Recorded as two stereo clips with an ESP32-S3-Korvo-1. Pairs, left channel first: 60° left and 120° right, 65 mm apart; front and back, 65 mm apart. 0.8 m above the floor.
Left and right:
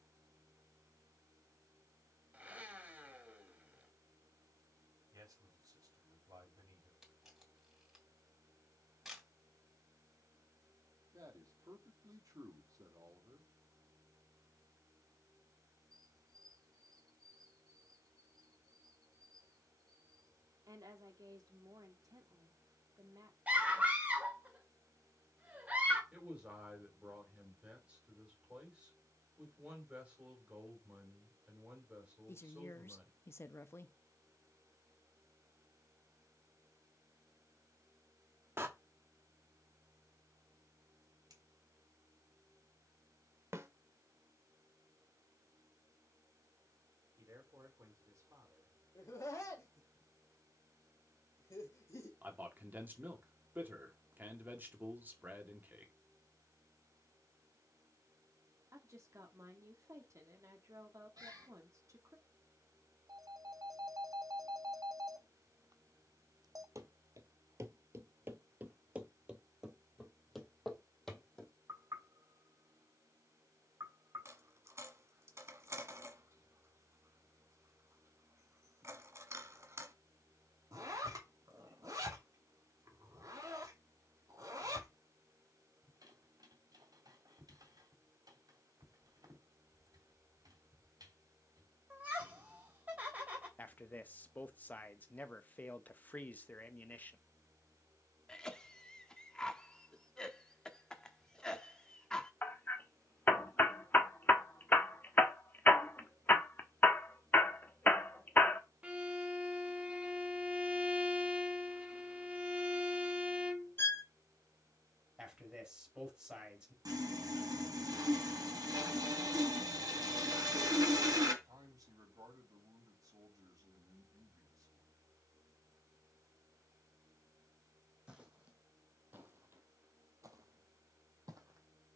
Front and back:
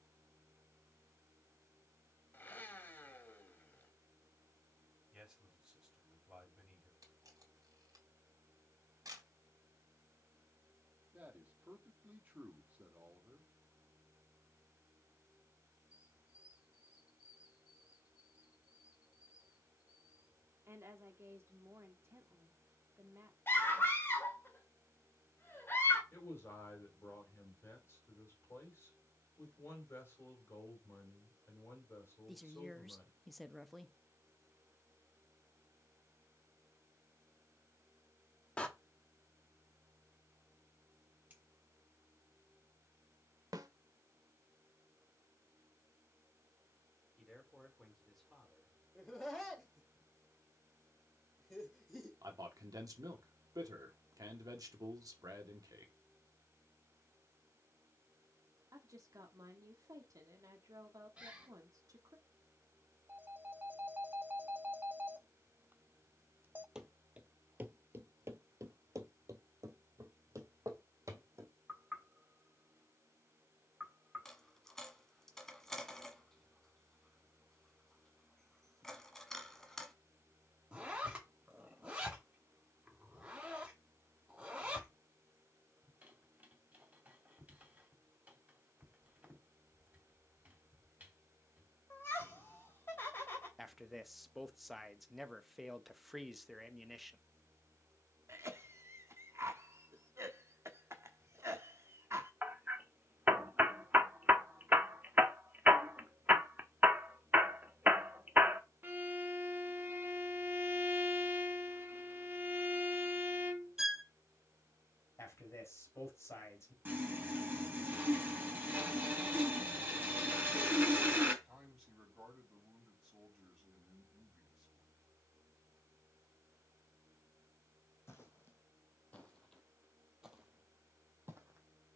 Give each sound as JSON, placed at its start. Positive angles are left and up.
{"t": 2.3, "sound": "a blender", "azimuth_deg": -55, "distance_m": 1.0}
{"t": 5.1, "sound": "a man speaking", "azimuth_deg": -100, "distance_m": 4.0}
{"t": 7.0, "sound": "a camera shutter", "azimuth_deg": 155, "distance_m": 2.5}
{"t": 11.1, "sound": "a man speaking", "azimuth_deg": -115, "distance_m": 1.8}
{"t": 15.9, "sound": "a squeak", "azimuth_deg": -105, "distance_m": 4.0}
{"t": 20.7, "sound": "a woman speaking", "azimuth_deg": -135, "distance_m": 1.6}
{"t": 23.5, "sound": "a scream", "azimuth_deg": -55, "distance_m": 2.5}
{"t": 26.1, "sound": "a man speaking", "azimuth_deg": -50, "distance_m": 3.5}
{"t": 32.3, "sound": "a woman speaking", "azimuth_deg": 90, "distance_m": 0.6}
{"t": 38.6, "sound": "a door slam", "azimuth_deg": -70, "distance_m": 1.3}
{"t": 41.3, "sound": "a finger snap", "azimuth_deg": -115, "distance_m": 3.0}
{"t": 43.5, "sound": "a snare drum", "azimuth_deg": -165, "distance_m": 0.9}
{"t": 47.2, "sound": "a man speaking", "azimuth_deg": -90, "distance_m": 3.0}
{"t": 49.0, "sound": "laughter", "azimuth_deg": 85, "distance_m": 1.7}
{"t": 52.2, "sound": "a man speaking", "azimuth_deg": 180, "distance_m": 2.0}
{"t": 58.7, "sound": "a woman speaking", "azimuth_deg": -155, "distance_m": 1.3}
{"t": 61.2, "sound": "a bird", "azimuth_deg": -110, "distance_m": 3.5}
{"t": 63.1, "sound": "a phone ringing", "azimuth_deg": -120, "distance_m": 0.7}
{"t": 66.8, "sound": "running footsteps", "azimuth_deg": -105, "distance_m": 1.4}
{"t": 71.7, "sound": "knocking", "azimuth_deg": -90, "distance_m": 3.0}
{"t": 74.2, "sound": "a dropped coin", "azimuth_deg": -80, "distance_m": 1.4}
{"t": 80.7, "sound": "a zipper", "azimuth_deg": -110, "distance_m": 2.0}
{"t": 85.8, "sound": "a squeak", "azimuth_deg": -110, "distance_m": 3.0}
{"t": 91.9, "sound": "laughter", "azimuth_deg": -55, "distance_m": 3.5}
{"t": 93.6, "sound": "a man speaking", "azimuth_deg": 95, "distance_m": 0.7}
{"t": 98.3, "sound": "a cough", "azimuth_deg": 135, "distance_m": 1.4}
{"t": 102.4, "sound": "hammering", "azimuth_deg": 120, "distance_m": 1.1}
{"t": 108.8, "sound": "a violin", "azimuth_deg": -175, "distance_m": 1.0}
{"t": 113.8, "sound": "a violin", "azimuth_deg": 100, "distance_m": 0.9}
{"t": 115.2, "sound": "a man speaking", "azimuth_deg": -45, "distance_m": 3.5}
{"t": 116.8, "sound": "sawing", "azimuth_deg": -115, "distance_m": 3.5}
{"t": 121.4, "sound": "a man speaking", "azimuth_deg": -95, "distance_m": 3.5}
{"t": 128.1, "sound": "footsteps", "azimuth_deg": -45, "distance_m": 2.5}